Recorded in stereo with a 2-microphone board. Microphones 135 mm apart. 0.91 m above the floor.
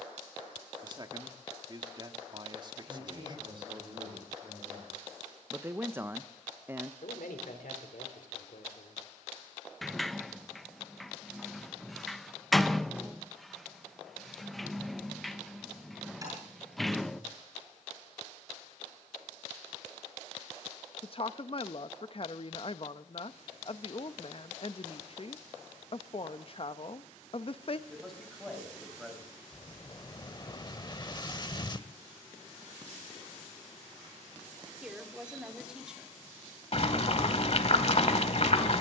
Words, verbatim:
The second is death by asphyxiation. But they went on, and... There were many fantastic answers to the question. To talk of my love for Katerina Ivanovna, of the old man and Dmitri, of foreign travel, of the faith... It must be clay up to the present. Here was another teacher.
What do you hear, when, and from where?
0.8 s a man speaking: 35° right (ahead or behind), 1.5 m
2.8 s a woman speaking: 35° right (ahead or behind), 10 m
5.5 s a man speaking: 15° right (ahead or behind), 0.6 m
7.0 s a man speaking: 80° left, 3 m
9.8 s a sliding door: centre (ahead or behind), 0.7 m
16.2 s tapping: 25° right (ahead or behind), 8 m
21.0 s a woman speaking: 45° left (ahead or behind), 0.7 m
27.9 s a man speaking: centre (ahead or behind), 6 m
29.5 s an explosion: 35° left (ahead or behind), 0.8 m
34.8 s a woman speaking: 5° right (ahead or behind), 2.0 m
36.7 s boiling: 50° left (ahead or behind), 1.3 m